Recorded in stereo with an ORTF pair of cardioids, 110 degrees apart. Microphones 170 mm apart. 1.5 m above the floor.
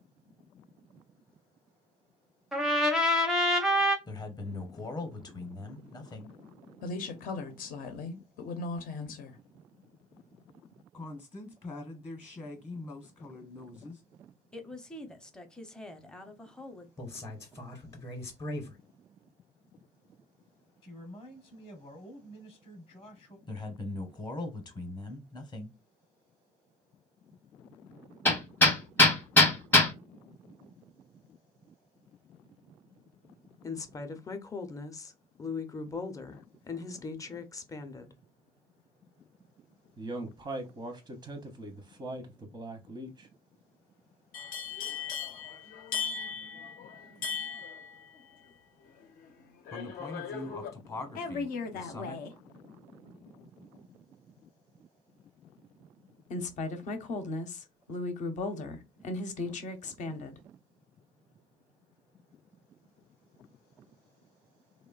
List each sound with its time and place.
2.5 s a trumpet: 5° right, 0.5 m
4.1 s a man speaking: 25° left, 0.8 m
6.8 s a woman speaking: 65° left, 0.6 m
10.9 s a woman speaking: 20° left, 0.8 m
14.5 s a woman speaking: 5° left, 0.6 m
17.0 s a man speaking: 15° left, 0.8 m
20.8 s a man speaking: 30° left, 0.8 m
23.5 s a man speaking: 25° left, 0.8 m
28.2 s hammering: 10° left, 0.7 m
33.6 s a woman speaking: 20° left, 0.5 m
40.0 s a man speaking: 25° right, 0.5 m
44.3 s a bell: 65° left, 0.6 m
49.7 s a man speaking: 20° left, 0.9 m
51.1 s a woman speaking: 70° left, 0.7 m
56.3 s a woman speaking: 50° left, 0.7 m